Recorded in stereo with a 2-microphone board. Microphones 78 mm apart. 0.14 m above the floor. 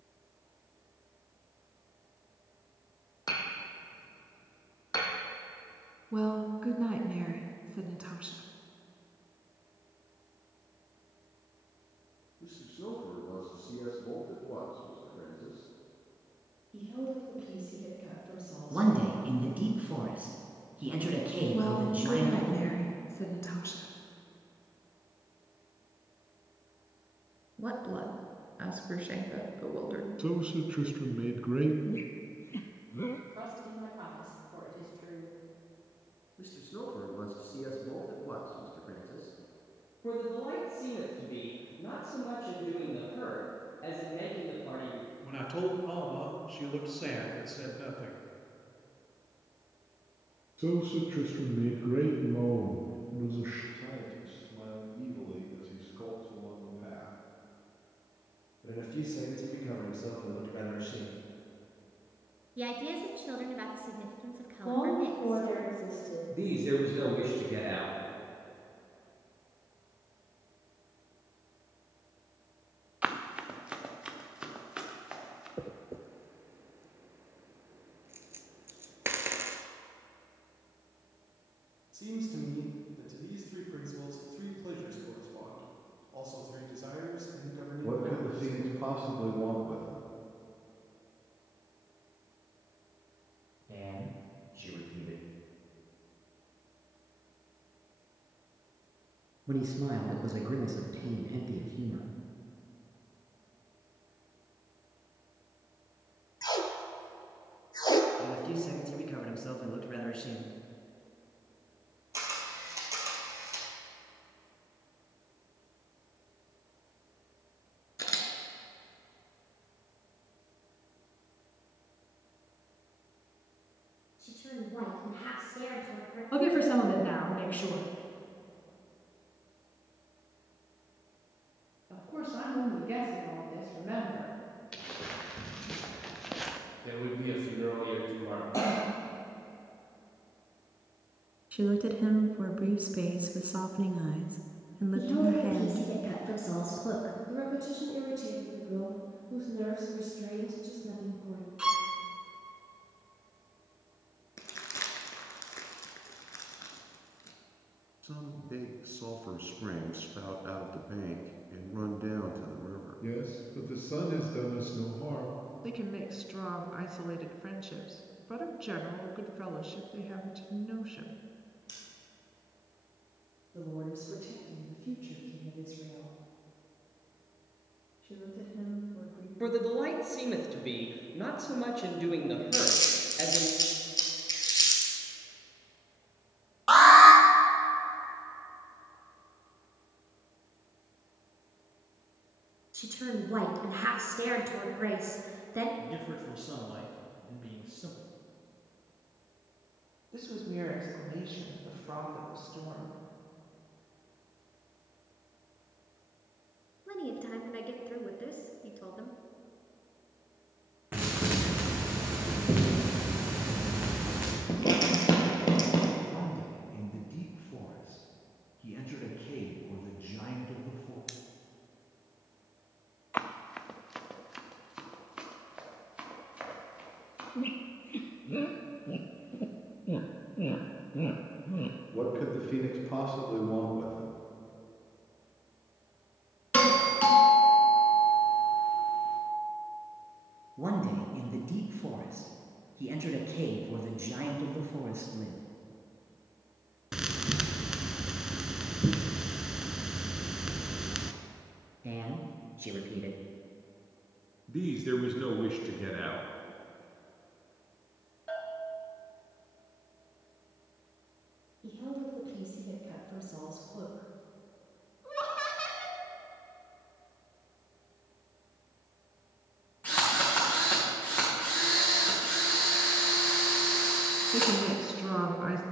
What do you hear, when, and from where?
3.3 s hammering: 60° left (ahead or behind), 2.5 m
6.1 s a woman speaking: 15° right (ahead or behind), 1.0 m
12.4 s a man speaking: 60° left (ahead or behind), 2.5 m
16.7 s a woman speaking: 15° right (ahead or behind), 3.5 m
18.7 s a man speaking: 20° right (ahead or behind), 2 m
21.5 s a woman speaking: 35° left (ahead or behind), 1.7 m
27.6 s a woman speaking: 20° right (ahead or behind), 1.6 m
30.2 s a man speaking: 15° right (ahead or behind), 1.0 m
31.9 s a squeak: 35° left (ahead or behind), 0.9 m
33.3 s a woman speaking: 80° right, 4.5 m
36.4 s a man speaking: 25° left (ahead or behind), 1.7 m
40.0 s a man speaking: 40° left (ahead or behind), 2.5 m
45.2 s a man speaking: centre (ahead or behind), 3 m
50.6 s a man speaking: 30° right (ahead or behind), 1.7 m
53.7 s a man speaking: 10° right (ahead or behind), 3.5 m
58.6 s a man speaking: 65° left (ahead or behind), 3.5 m
62.6 s a woman speaking: 20° right (ahead or behind), 1.7 m
64.7 s a woman speaking: 70° left (ahead or behind), 3 m
66.3 s a man speaking: 35° right (ahead or behind), 2.5 m
73.0 s running footsteps: 20° right (ahead or behind), 1.1 m; by 75.5 s 10° right (ahead or behind), 3 m
75.6 s a dropped coin: 35° right (ahead or behind), 0.7 m
81.9 s a man speaking: 60° right (ahead or behind), 4 m
87.8 s a man speaking: 20° right (ahead or behind), 3.5 m
93.6 s a man speaking: 40° right (ahead or behind), 4 m
99.5 s a man speaking: 50° right (ahead or behind), 1.6 m
106.4 s tape being pulled: 65° left (ahead or behind), 0.9 m
108.2 s a man speaking: 10° left (ahead or behind), 1.9 m
112.1 s a camera shutter: 40° right (ahead or behind), 2.5 m
118.0 s a camera shutter: 45° left (ahead or behind), 1.5 m
124.2 s a woman speaking: 40° left (ahead or behind), 2.5 m
126.3 s a woman speaking: 20° left (ahead or behind), 1.5 m
131.9 s a woman speaking: 30° right (ahead or behind), 2.5 m
134.7 s footsteps: 10° left (ahead or behind), 4 m; by 136.6 s 5° right (ahead or behind), 1.2 m
136.8 s a man speaking: 50° right (ahead or behind), 3.5 m
138.5 s a cough: 45° left (ahead or behind), 4 m
141.5 s a woman speaking: 20° right (ahead or behind), 1.1 m
144.9 s a woman speaking: 30° left (ahead or behind), 1.6 m
147.3 s a woman speaking: 50° right (ahead or behind), 1.9 m
151.6 s a violin: 10° right (ahead or behind), 1.3 m
154.4 s crumpling: 40° left (ahead or behind), 1.3 m
158.0 s a man speaking: 30° right (ahead or behind), 1.2 m
163.0 s a man speaking: 25° left (ahead or behind), 2.5 m
165.6 s a woman speaking: 5° right (ahead or behind), 1.2 m
171.7 s scissors: 60° left (ahead or behind), 3.5 m
173.5 s a woman speaking: 25° right (ahead or behind), 3.5 m
178.0 s a woman speaking: 20° left (ahead or behind), 3.5 m
179.4 s a man speaking: centre (ahead or behind), 2 m
182.5 s crumpling: 55° left (ahead or behind), 1.9 m
186.7 s an alarm: centre (ahead or behind), 3 m
192.7 s a woman speaking: 35° right (ahead or behind), 1.7 m
195.8 s a man speaking: 10° right (ahead or behind), 1.7 m
200.1 s a woman speaking: 60° right (ahead or behind), 3.5 m
206.9 s a woman speaking: 20° left (ahead or behind), 1.5 m
210.9 s a thud: 25° right (ahead or behind), 3 m
214.5 s writing: 60° left (ahead or behind), 1.7 m
216.1 s a man speaking: 25° left (ahead or behind), 1.7 m
221.1 s scissors: 5° left (ahead or behind), 0.7 m
223.1 s running footsteps: 25° left (ahead or behind), 0.8 m; by 227.2 s 20° right (ahead or behind), 3.5 m
227.3 s a squeak: 25° left (ahead or behind), 1.2 m
231.9 s a man speaking: 5° left (ahead or behind), 4 m
236.5 s a doorbell: 25° left (ahead or behind), 2 m
240.6 s a man speaking: 35° right (ahead or behind), 1.9 m
246.9 s a thud: 10° right (ahead or behind), 0.7 m
251.8 s a man speaking: 30° right (ahead or behind), 1.7 m
254.5 s a man speaking: 10° right (ahead or behind), 1.2 m
258.3 s a bell: 20° left (ahead or behind), 1.7 m
261.6 s a woman speaking: 70° right (ahead or behind), 4.5 m
265.0 s laughter: 15° left (ahead or behind), 1.3 m
269.8 s a drill: 20° left (ahead or behind), 4.5 m
274.3 s a woman speaking: 10° right (ahead or behind), 1.2 m